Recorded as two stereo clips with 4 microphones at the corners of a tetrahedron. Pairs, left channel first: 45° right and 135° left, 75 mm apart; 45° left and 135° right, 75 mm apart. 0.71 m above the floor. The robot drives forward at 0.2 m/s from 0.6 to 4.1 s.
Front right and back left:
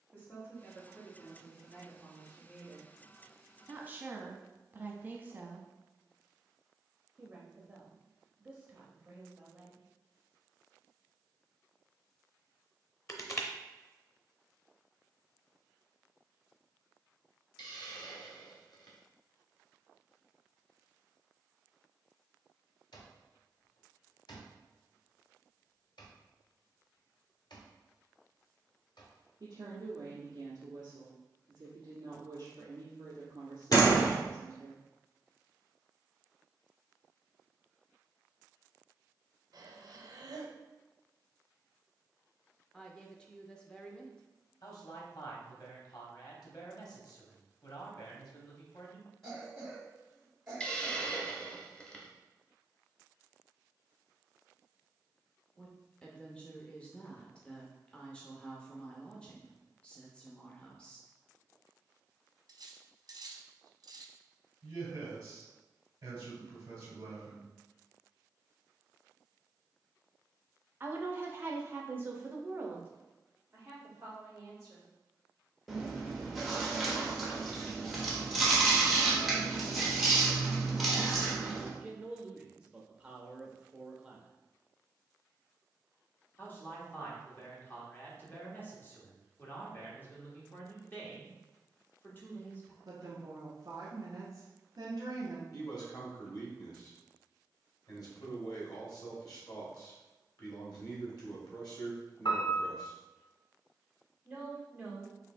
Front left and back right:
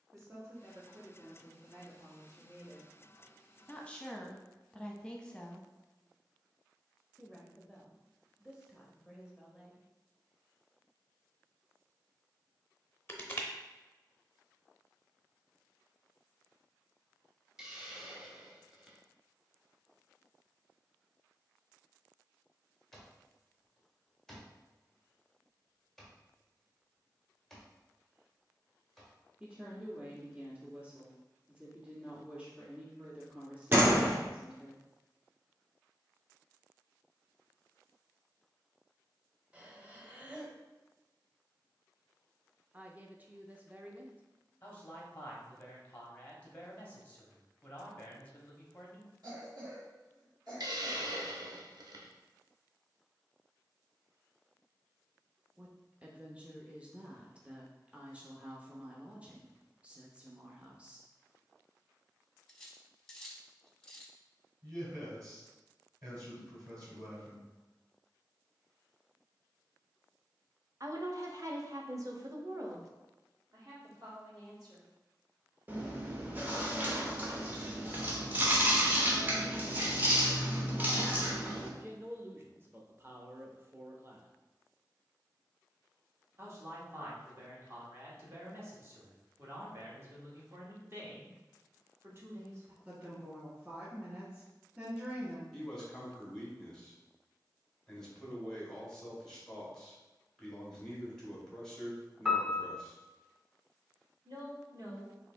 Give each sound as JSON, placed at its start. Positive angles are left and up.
{"t": 0.1, "sound": "a woman speaking", "azimuth_deg": -100, "distance_m": 1.8}
{"t": 3.7, "sound": "a woman speaking", "azimuth_deg": 95, "distance_m": 0.7}
{"t": 7.2, "sound": "a woman speaking", "azimuth_deg": 170, "distance_m": 0.7}
{"t": 13.1, "sound": "crushing", "azimuth_deg": -10, "distance_m": 0.6}
{"t": 17.6, "sound": "a hiss", "azimuth_deg": -50, "distance_m": 0.9}
{"t": 22.9, "sound": "an alarm clock", "azimuth_deg": -40, "distance_m": 0.9}
{"t": 29.4, "sound": "a woman speaking", "azimuth_deg": 155, "distance_m": 1.6}
{"t": 33.7, "sound": "a door slam", "azimuth_deg": -75, "distance_m": 1.3}
{"t": 39.5, "sound": "breathing", "azimuth_deg": 155, "distance_m": 0.6}
{"t": 42.7, "sound": "a woman speaking", "azimuth_deg": -110, "distance_m": 0.5}
{"t": 44.6, "sound": "a man speaking", "azimuth_deg": -20, "distance_m": 1.3}
{"t": 49.2, "sound": "a cough", "azimuth_deg": -135, "distance_m": 1.9}
{"t": 50.6, "sound": "a hiss", "azimuth_deg": -120, "distance_m": 0.6}
{"t": 55.6, "sound": "a woman speaking", "azimuth_deg": -95, "distance_m": 0.6}
{"t": 62.5, "sound": "cutlery clinking", "azimuth_deg": 130, "distance_m": 0.5}
{"t": 64.6, "sound": "a man speaking", "azimuth_deg": -175, "distance_m": 1.9}
{"t": 70.8, "sound": "a woman speaking", "azimuth_deg": -170, "distance_m": 0.8}
{"t": 73.5, "sound": "a woman speaking", "azimuth_deg": -145, "distance_m": 1.6}
{"t": 75.7, "sound": "chewing", "azimuth_deg": -135, "distance_m": 0.8}
{"t": 81.8, "sound": "a man speaking", "azimuth_deg": -155, "distance_m": 0.7}
{"t": 86.4, "sound": "a man speaking", "azimuth_deg": -95, "distance_m": 1.3}
{"t": 92.8, "sound": "a woman speaking", "azimuth_deg": 160, "distance_m": 1.3}
{"t": 95.5, "sound": "a man speaking", "azimuth_deg": -40, "distance_m": 1.7}
{"t": 102.2, "sound": "a piano", "azimuth_deg": -50, "distance_m": 0.8}
{"t": 104.2, "sound": "a woman speaking", "azimuth_deg": -145, "distance_m": 1.7}